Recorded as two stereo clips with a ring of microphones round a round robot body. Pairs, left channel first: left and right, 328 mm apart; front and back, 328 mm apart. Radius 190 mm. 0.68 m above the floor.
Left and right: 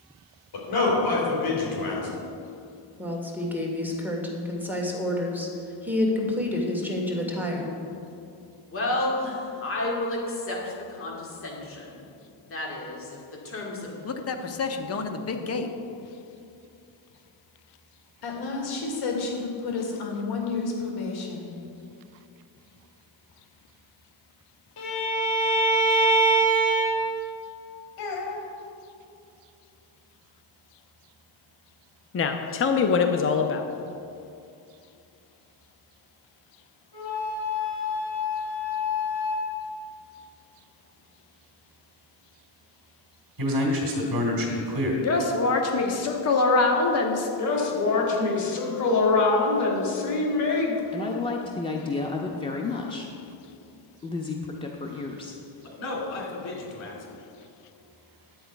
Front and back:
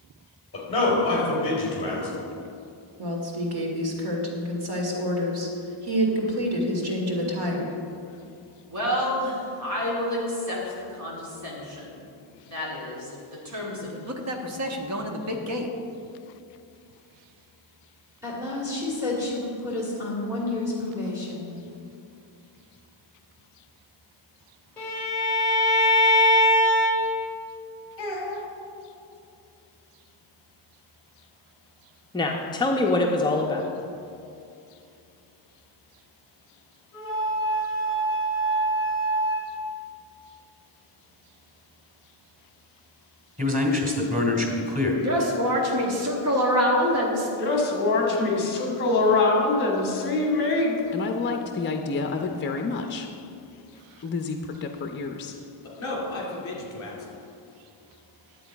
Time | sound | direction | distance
0.5 | a man speaking | 75° left | 3.5 m
3.0 | a woman speaking | 175° right | 2.0 m
8.7 | a woman speaking | 140° left | 2.5 m
14.0 | a man speaking | 135° left | 1.0 m
18.2 | a woman speaking | 95° left | 2 m
24.8 | a violin | 85° left | 3 m
28.0 | a child speaking | 60° left | 2.5 m
32.1 | a woman speaking | 70° left | 0.7 m
36.9 | a flute | 60° left | 3.5 m
43.4 | a man speaking | 110° right | 1.9 m
45.0 | a woman speaking | 135° left | 1.2 m
47.4 | a woman speaking | 60° left | 2 m
50.9 | a woman speaking | 25° left | 0.6 m
55.6 | a man speaking | 50° left | 2.5 m